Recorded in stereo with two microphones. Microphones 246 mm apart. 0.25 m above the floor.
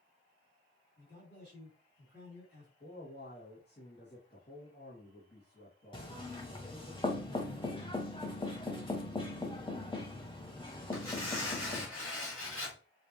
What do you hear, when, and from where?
1.0 s a man speaking: 45° left (ahead or behind), 2.5 m
2.8 s a man speaking: 40° left (ahead or behind), 2.5 m
5.9 s knocking: 20° left (ahead or behind), 1.1 m
10.9 s tearing paper: 55° left (ahead or behind), 3.5 m